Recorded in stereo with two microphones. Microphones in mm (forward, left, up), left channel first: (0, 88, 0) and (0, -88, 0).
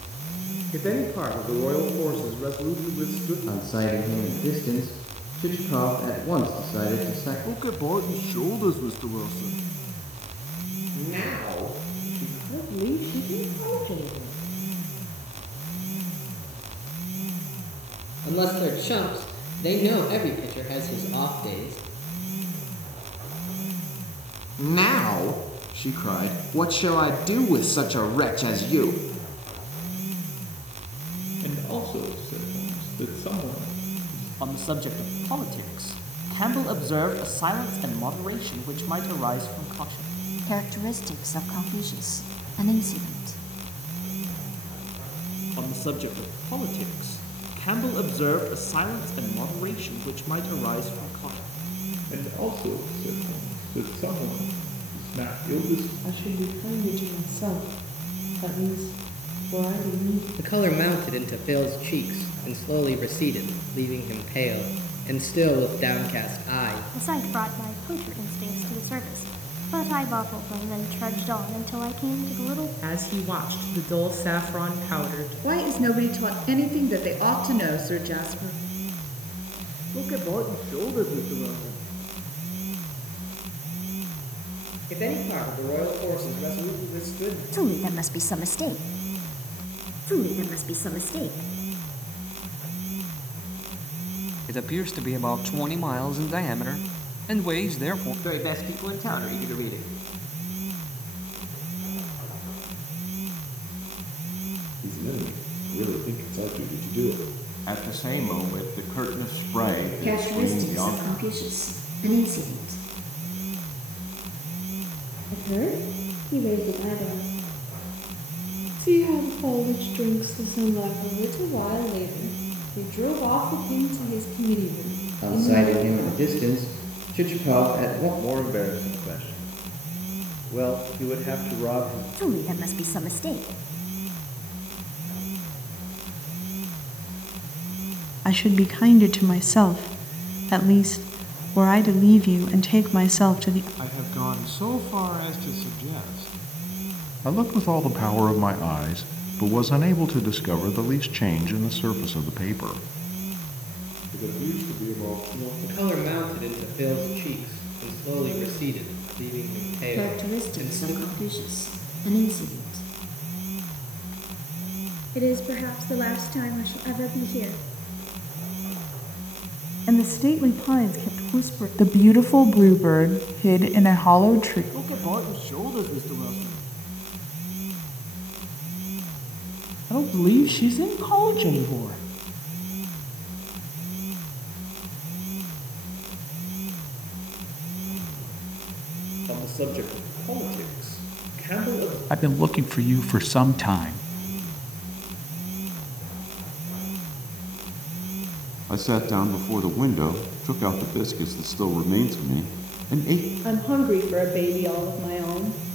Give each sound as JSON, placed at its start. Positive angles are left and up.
{"t": 0.7, "sound": "a man speaking", "side_deg": 5, "distance_m": 3.0}
{"t": 3.5, "sound": "a man speaking", "side_deg": 25, "distance_m": 3.0}
{"t": 7.5, "sound": "a man speaking", "side_deg": 30, "distance_m": 1.6}
{"t": 10.9, "sound": "a man speaking", "side_deg": -45, "distance_m": 5.0}
{"t": 12.5, "sound": "a woman speaking", "side_deg": 75, "distance_m": 4.0}
{"t": 18.2, "sound": "a man speaking", "side_deg": 75, "distance_m": 5.0}
{"t": 24.6, "sound": "a man speaking", "side_deg": 30, "distance_m": 2.5}
{"t": 31.4, "sound": "a man speaking", "side_deg": 40, "distance_m": 3.5}
{"t": 34.4, "sound": "a man speaking", "side_deg": -30, "distance_m": 1.6}
{"t": 40.5, "sound": "a woman speaking", "side_deg": 20, "distance_m": 1.0}
{"t": 45.6, "sound": "a man speaking", "side_deg": 40, "distance_m": 1.9}
{"t": 52.1, "sound": "a man speaking", "side_deg": -60, "distance_m": 3.0}
{"t": 56.0, "sound": "a woman speaking", "side_deg": -25, "distance_m": 6.5}
{"t": 60.4, "sound": "a man speaking", "side_deg": 50, "distance_m": 2.5}
{"t": 66.9, "sound": "a woman speaking", "side_deg": -10, "distance_m": 1.8}
{"t": 72.8, "sound": "a woman speaking", "side_deg": -15, "distance_m": 3.0}
{"t": 75.4, "sound": "a woman speaking", "side_deg": -60, "distance_m": 2.5}
{"t": 79.9, "sound": "a man speaking", "side_deg": 0, "distance_m": 3.0}
{"t": 84.9, "sound": "a man speaking", "side_deg": 65, "distance_m": 5.0}
{"t": 87.5, "sound": "a woman speaking", "side_deg": 15, "distance_m": 1.0}
{"t": 90.1, "sound": "a woman speaking", "side_deg": 10, "distance_m": 2.5}
{"t": 94.5, "sound": "a man speaking", "side_deg": 5, "distance_m": 1.0}
{"t": 98.2, "sound": "a man speaking", "side_deg": 20, "distance_m": 2.0}
{"t": 104.8, "sound": "a man speaking", "side_deg": -55, "distance_m": 4.5}
{"t": 107.7, "sound": "a man speaking", "side_deg": 20, "distance_m": 1.8}
{"t": 110.0, "sound": "a woman speaking", "side_deg": -70, "distance_m": 4.5}
{"t": 115.3, "sound": "a woman speaking", "side_deg": 50, "distance_m": 4.0}
{"t": 118.8, "sound": "a woman speaking", "side_deg": -10, "distance_m": 5.0}
{"t": 121.0, "sound": "a woman speaking", "side_deg": 60, "distance_m": 5.0}
{"t": 125.2, "sound": "a man speaking", "side_deg": -60, "distance_m": 3.5}
{"t": 128.2, "sound": "a man speaking", "side_deg": 10, "distance_m": 4.5}
{"t": 132.2, "sound": "a woman speaking", "side_deg": 10, "distance_m": 1.2}
{"t": 138.2, "sound": "a woman speaking", "side_deg": 5, "distance_m": 1.1}
{"t": 143.8, "sound": "a man speaking", "side_deg": -35, "distance_m": 1.9}
{"t": 147.2, "sound": "a man speaking", "side_deg": 5, "distance_m": 1.1}
{"t": 154.1, "sound": "a man speaking", "side_deg": 35, "distance_m": 4.5}
{"t": 155.6, "sound": "a man speaking", "side_deg": -70, "distance_m": 5.0}
{"t": 159.9, "sound": "a woman speaking", "side_deg": 25, "distance_m": 3.0}
{"t": 165.2, "sound": "a woman speaking", "side_deg": 55, "distance_m": 2.5}
{"t": 169.9, "sound": "a woman speaking", "side_deg": 10, "distance_m": 1.2}
{"t": 171.8, "sound": "a woman speaking", "side_deg": 15, "distance_m": 1.1}
{"t": 174.7, "sound": "a man speaking", "side_deg": -35, "distance_m": 1.9}
{"t": 179.9, "sound": "a woman speaking", "side_deg": 25, "distance_m": 1.7}
{"t": 189.3, "sound": "a man speaking", "side_deg": -60, "distance_m": 3.5}
{"t": 192.1, "sound": "a man speaking", "side_deg": 0, "distance_m": 1.1}
{"t": 198.7, "sound": "a man speaking", "side_deg": -20, "distance_m": 1.4}
{"t": 203.4, "sound": "a woman speaking", "side_deg": -10, "distance_m": 4.0}